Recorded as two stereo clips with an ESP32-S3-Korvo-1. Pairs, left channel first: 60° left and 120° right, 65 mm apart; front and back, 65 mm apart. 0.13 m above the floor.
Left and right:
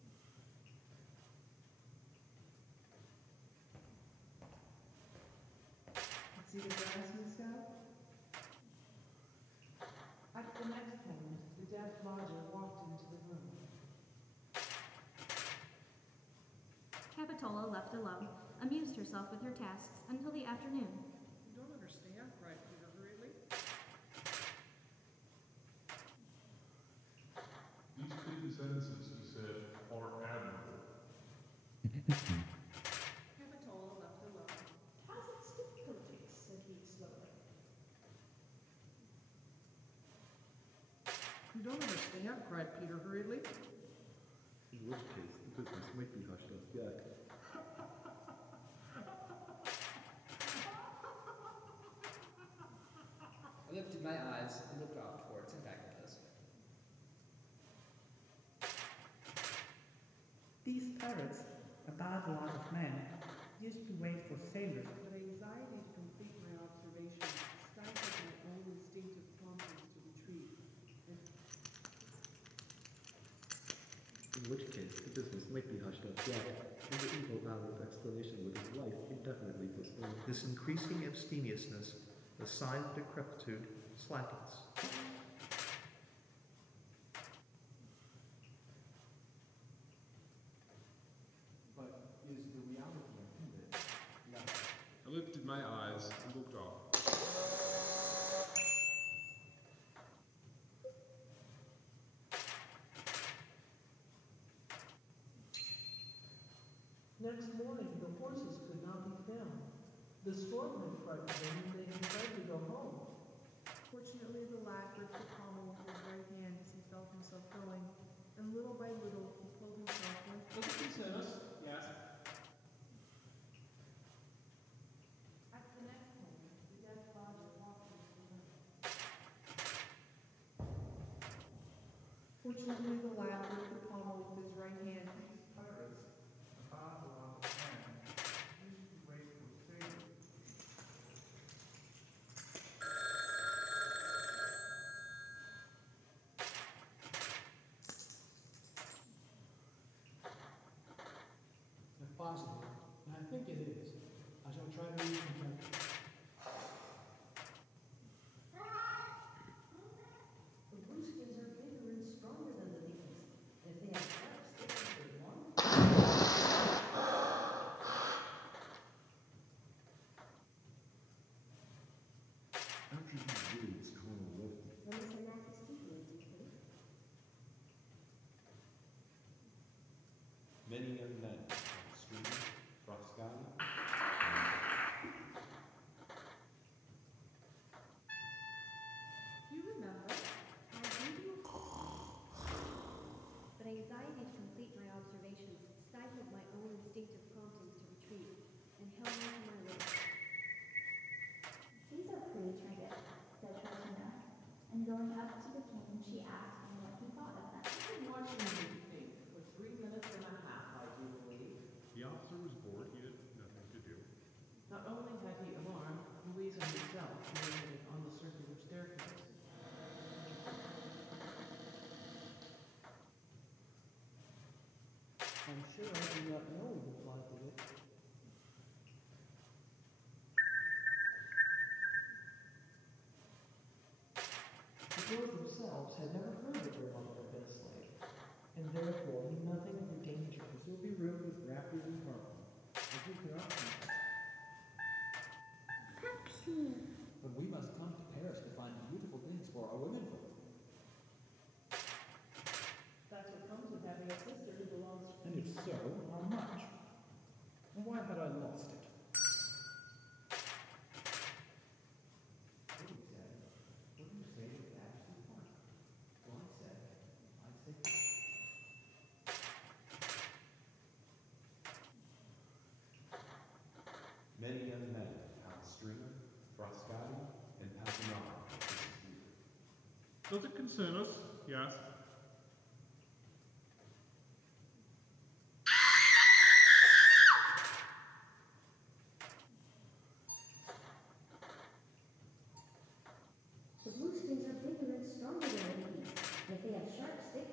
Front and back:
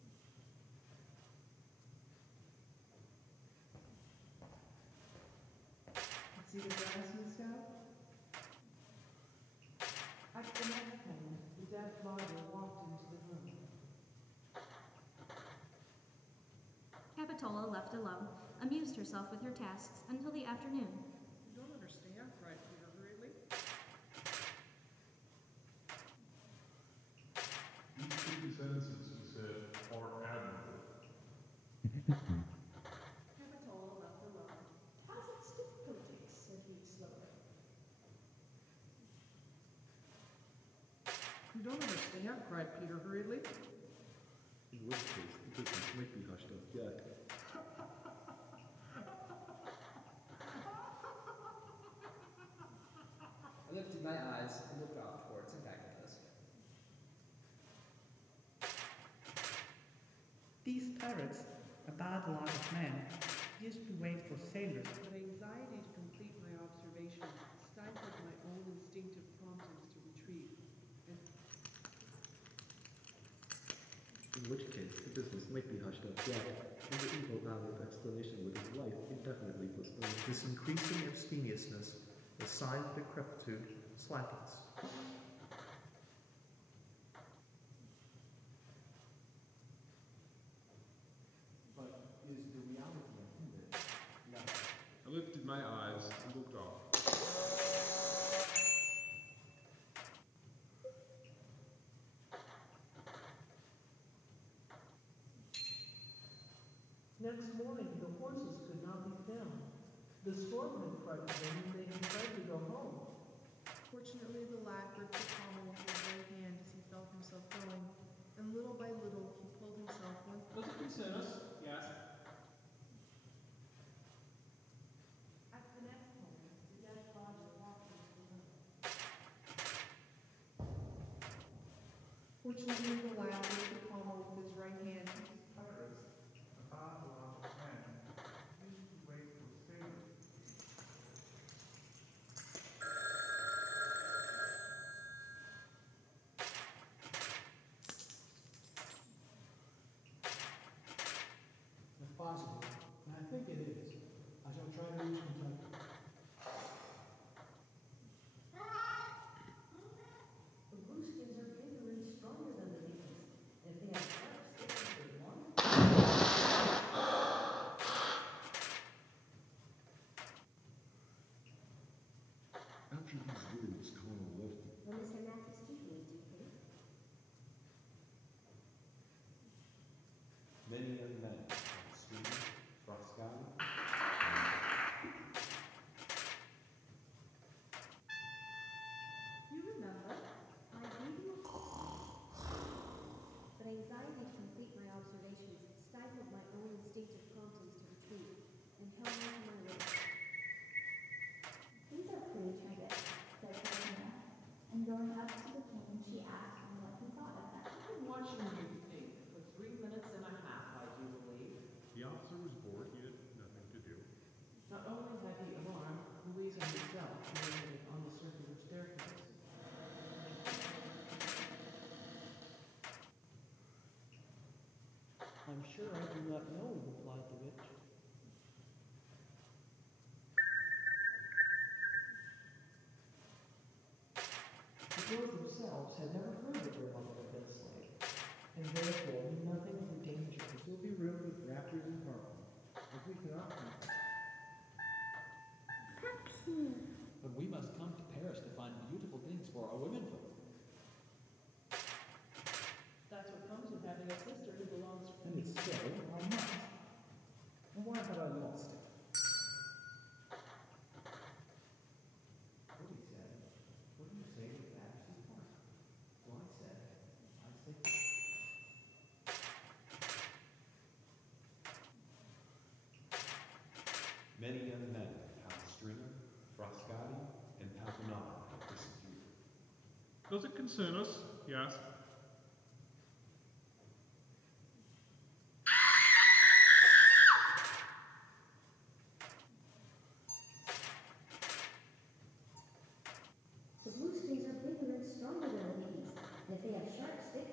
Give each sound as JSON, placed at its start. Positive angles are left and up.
{"t": 3.7, "sound": "footsteps", "azimuth_deg": -20, "distance_m": 3.0}
{"t": 6.4, "sound": "a woman speaking", "azimuth_deg": 30, "distance_m": 1.8}
{"t": 10.3, "sound": "a woman speaking", "azimuth_deg": -120, "distance_m": 4.0}
{"t": 17.2, "sound": "a woman speaking", "azimuth_deg": 75, "distance_m": 1.1}
{"t": 21.4, "sound": "a man speaking", "azimuth_deg": -60, "distance_m": 1.6}
{"t": 27.9, "sound": "a man speaking", "azimuth_deg": -30, "distance_m": 5.0}
{"t": 31.8, "sound": "breathing", "azimuth_deg": -35, "distance_m": 0.7}
{"t": 33.4, "sound": "a woman speaking", "azimuth_deg": 160, "distance_m": 2.5}
{"t": 35.0, "sound": "a woman speaking", "azimuth_deg": -165, "distance_m": 4.0}
{"t": 41.5, "sound": "a man speaking", "azimuth_deg": 20, "distance_m": 1.1}
{"t": 44.7, "sound": "a man speaking", "azimuth_deg": -105, "distance_m": 1.7}
{"t": 47.4, "sound": "laughter", "azimuth_deg": -75, "distance_m": 1.5}
{"t": 53.7, "sound": "a man speaking", "azimuth_deg": -30, "distance_m": 3.0}
{"t": 60.6, "sound": "a man speaking", "azimuth_deg": 95, "distance_m": 2.0}
{"t": 65.0, "sound": "a woman speaking", "azimuth_deg": -105, "distance_m": 2.0}
{"t": 71.3, "sound": "keys jangling", "azimuth_deg": -5, "distance_m": 0.7}
{"t": 74.3, "sound": "a man speaking", "azimuth_deg": -60, "distance_m": 2.0}
{"t": 80.3, "sound": "a man speaking", "azimuth_deg": 0, "distance_m": 1.5}
{"t": 84.8, "sound": "a snare drum", "azimuth_deg": 5, "distance_m": 3.5}
{"t": 91.7, "sound": "a man speaking", "azimuth_deg": -145, "distance_m": 3.5}
{"t": 95.0, "sound": "a man speaking", "azimuth_deg": 145, "distance_m": 1.6}
{"t": 96.9, "sound": "a camera shutter", "azimuth_deg": -55, "distance_m": 1.3}
{"t": 98.5, "sound": "a bicycle bell", "azimuth_deg": 50, "distance_m": 4.5}
{"t": 100.8, "sound": "a cowbell", "azimuth_deg": 55, "distance_m": 2.5}
{"t": 105.5, "sound": "a bicycle bell", "azimuth_deg": 80, "distance_m": 3.5}
{"t": 107.2, "sound": "a woman speaking", "azimuth_deg": 45, "distance_m": 4.0}
{"t": 113.9, "sound": "a woman speaking", "azimuth_deg": 75, "distance_m": 1.6}
{"t": 120.5, "sound": "a man speaking", "azimuth_deg": 40, "distance_m": 4.0}
{"t": 125.5, "sound": "a woman speaking", "azimuth_deg": -95, "distance_m": 7.0}
{"t": 130.6, "sound": "an explosion", "azimuth_deg": -175, "distance_m": 1.3}
{"t": 132.4, "sound": "a woman speaking", "azimuth_deg": 115, "distance_m": 3.0}
{"t": 135.1, "sound": "a man speaking", "azimuth_deg": -75, "distance_m": 7.0}
{"t": 140.2, "sound": "keys jangling", "azimuth_deg": -170, "distance_m": 4.5}
{"t": 142.8, "sound": "a phone ringing", "azimuth_deg": 155, "distance_m": 1.4}
{"t": 147.8, "sound": "a dropped coin", "azimuth_deg": 100, "distance_m": 1.1}
{"t": 152.0, "sound": "a man speaking", "azimuth_deg": -30, "distance_m": 4.0}
{"t": 156.4, "sound": "a drawer", "azimuth_deg": -75, "distance_m": 6.5}
{"t": 158.5, "sound": "a cat meowing", "azimuth_deg": -80, "distance_m": 0.9}
{"t": 160.7, "sound": "a woman speaking", "azimuth_deg": -110, "distance_m": 7.5}
{"t": 165.6, "sound": "a splash", "azimuth_deg": 80, "distance_m": 1.3}
{"t": 166.9, "sound": "breathing", "azimuth_deg": -90, "distance_m": 1.3}
{"t": 172.9, "sound": "a man speaking", "azimuth_deg": -115, "distance_m": 2.0}
{"t": 174.8, "sound": "a woman speaking", "azimuth_deg": 45, "distance_m": 2.5}
{"t": 180.6, "sound": "a man speaking", "azimuth_deg": -15, "distance_m": 3.0}
{"t": 183.6, "sound": "a clap", "azimuth_deg": 50, "distance_m": 1.1}
{"t": 185.0, "sound": "a whoosh", "azimuth_deg": -110, "distance_m": 4.0}
{"t": 188.1, "sound": "a trumpet", "azimuth_deg": 100, "distance_m": 1.0}
{"t": 189.5, "sound": "a woman speaking", "azimuth_deg": -40, "distance_m": 1.8}
{"t": 191.4, "sound": "snoring", "azimuth_deg": -155, "distance_m": 1.7}
{"t": 193.6, "sound": "a woman speaking", "azimuth_deg": 175, "distance_m": 2.5}
{"t": 199.9, "sound": "an alarm", "azimuth_deg": 45, "distance_m": 1.9}
{"t": 201.9, "sound": "a woman speaking", "azimuth_deg": -160, "distance_m": 4.0}
{"t": 207.7, "sound": "a woman speaking", "azimuth_deg": -105, "distance_m": 4.0}
{"t": 211.9, "sound": "a man speaking", "azimuth_deg": 25, "distance_m": 2.0}
{"t": 214.7, "sound": "a woman speaking", "azimuth_deg": -165, "distance_m": 4.5}
{"t": 219.4, "sound": "a cupboard door", "azimuth_deg": -130, "distance_m": 4.0}
{"t": 225.5, "sound": "a woman speaking", "azimuth_deg": 70, "distance_m": 2.5}
{"t": 230.4, "sound": "an alarm", "azimuth_deg": 135, "distance_m": 1.4}
{"t": 235.0, "sound": "a woman speaking", "azimuth_deg": 125, "distance_m": 3.0}
{"t": 240.5, "sound": "a man speaking", "azimuth_deg": 30, "distance_m": 1.6}
{"t": 243.8, "sound": "a chime", "azimuth_deg": -25, "distance_m": 3.0}
{"t": 245.9, "sound": "a child speaking", "azimuth_deg": -50, "distance_m": 1.0}
{"t": 247.2, "sound": "a man speaking", "azimuth_deg": 75, "distance_m": 2.5}
{"t": 253.1, "sound": "a woman speaking", "azimuth_deg": -80, "distance_m": 4.0}
{"t": 255.2, "sound": "a man speaking", "azimuth_deg": 165, "distance_m": 2.5}
{"t": 259.1, "sound": "a bell", "azimuth_deg": 175, "distance_m": 1.7}
{"t": 262.8, "sound": "a man speaking", "azimuth_deg": -55, "distance_m": 3.5}
{"t": 267.8, "sound": "a bicycle bell", "azimuth_deg": -115, "distance_m": 3.5}
{"t": 274.4, "sound": "a man speaking", "azimuth_deg": -105, "distance_m": 3.0}
{"t": 280.3, "sound": "a man speaking", "azimuth_deg": -125, "distance_m": 1.2}
{"t": 285.7, "sound": "a scream", "azimuth_deg": -15, "distance_m": 1.4}
{"t": 290.3, "sound": "a squeak", "azimuth_deg": -55, "distance_m": 1.1}
{"t": 293.9, "sound": "a woman speaking", "azimuth_deg": -155, "distance_m": 2.5}